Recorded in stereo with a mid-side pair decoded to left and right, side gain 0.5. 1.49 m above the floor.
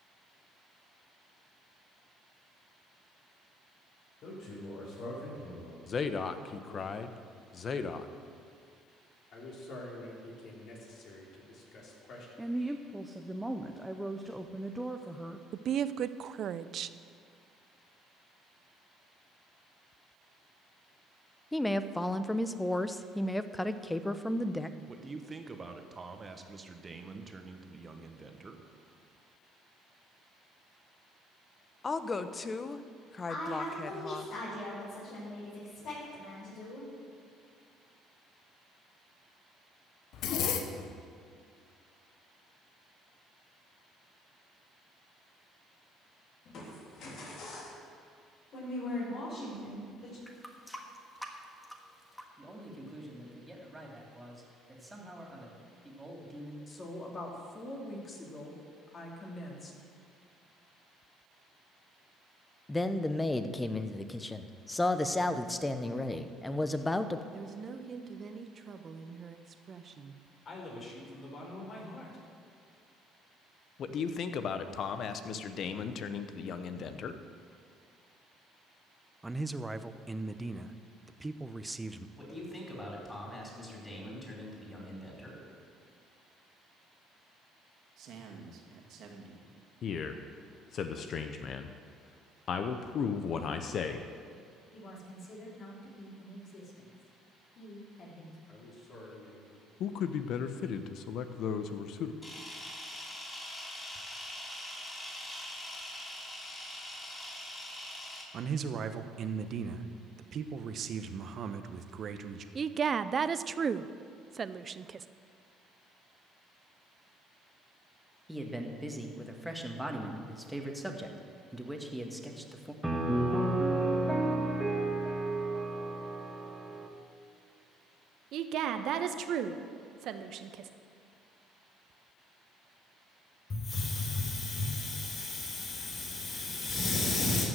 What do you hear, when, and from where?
4.2 s a man speaking: 55° left, 4.5 m; by 6.9 s 80° left, 4 m
5.9 s a man speaking: 45° left, 1.0 m
9.3 s a man speaking: 60° left, 3.5 m
12.4 s a woman speaking: 5° right, 0.8 m
15.5 s a woman speaking: 55° right, 0.6 m
21.5 s a woman speaking: 10° left, 0.7 m
24.9 s a man speaking: 25° right, 1.3 m
31.8 s a woman speaking: 30° left, 0.8 m
33.3 s a woman speaking: 60° left, 5.5 m
40.1 s a zipper: 70° left, 1.0 m
46.5 s crushing: 60° left, 3 m
48.5 s a woman speaking: 55° left, 5.5 m
50.3 s a running tap: 10° left, 1.6 m
52.4 s a man speaking: 10° right, 3 m
56.7 s a woman speaking: 35° left, 3 m
62.7 s a man speaking: 15° left, 0.9 m
67.3 s a woman speaking: 40° right, 1.1 m
70.5 s a man speaking: 45° left, 4.5 m
73.8 s a man speaking: 55° left, 0.9 m
79.2 s a man speaking: 10° right, 0.7 m
82.2 s a man speaking: 15° left, 5 m
88.0 s a man speaking: 65° right, 2 m
89.8 s a man speaking: 55° left, 0.8 m
94.7 s a woman speaking: 55° left, 3.5 m
98.5 s a man speaking: 40° left, 4.5 m
99.8 s a man speaking: 70° left, 0.9 m
102.2 s a camera shutter: 20° left, 4.5 m
108.3 s a man speaking: 55° right, 1.0 m
112.5 s a woman speaking: 35° right, 0.6 m
118.3 s a man speaking: straight ahead, 1.8 m
122.8 s a piano: 10° right, 1.8 m
128.3 s a woman speaking: 65° right, 0.9 m
133.5 s a hiss: 45° left, 3 m